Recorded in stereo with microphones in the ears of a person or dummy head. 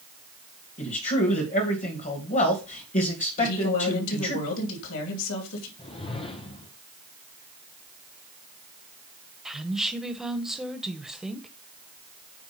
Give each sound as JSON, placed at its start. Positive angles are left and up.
{"t": 0.8, "sound": "a man speaking", "side_deg": 35, "distance_m": 2.5}
{"t": 3.4, "sound": "a woman speaking", "side_deg": 75, "distance_m": 2.5}
{"t": 5.8, "sound": "a whoosh", "side_deg": 25, "distance_m": 0.9}
{"t": 9.4, "sound": "a woman speaking", "side_deg": -5, "distance_m": 0.8}